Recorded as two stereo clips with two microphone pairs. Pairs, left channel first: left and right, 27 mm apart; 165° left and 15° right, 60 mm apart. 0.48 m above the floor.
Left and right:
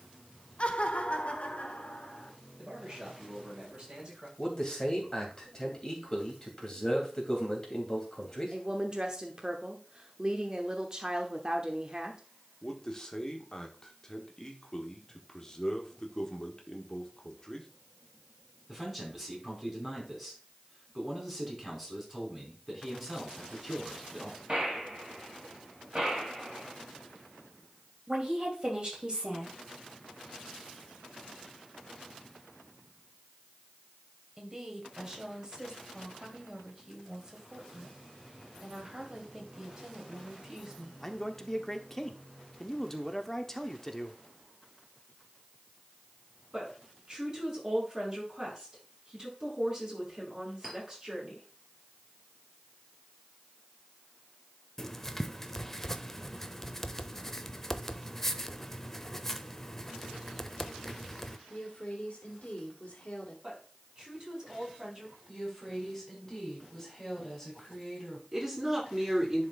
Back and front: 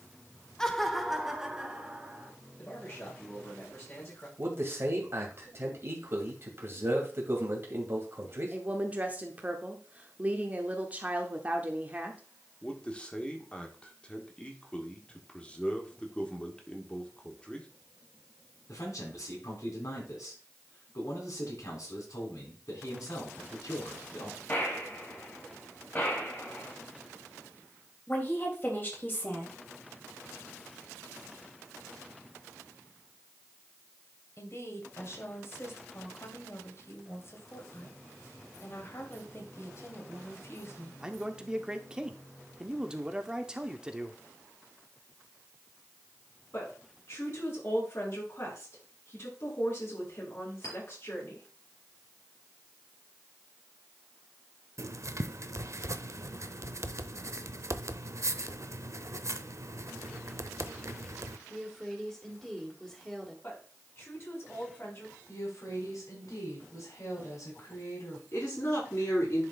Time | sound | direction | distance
0.6 | laughter | 90° left | 1.0 m
2.6 | a man speaking | 150° right | 4 m
4.4 | a man speaking | 30° left | 2.5 m
8.5 | a woman speaking | 50° right | 1.0 m
12.6 | a man speaking | 120° left | 1.4 m
18.7 | a man speaking | 170° right | 4 m
24.5 | a gunshot | 140° right | 3 m
28.1 | a woman speaking | 140° right | 3 m
34.4 | a woman speaking | 155° right | 1.8 m
41.0 | a man speaking | 35° left | 0.8 m
46.5 | a woman speaking | 155° right | 6 m
50.6 | a clink | 165° right | 5.5 m
54.8 | writing | 15° left | 0.5 m
61.5 | a woman speaking | 75° left | 1.8 m
63.4 | a woman speaking | 150° right | 4.5 m
65.3 | a woman speaking | straight behind | 3.5 m
68.3 | a woman speaking | 160° right | 6.5 m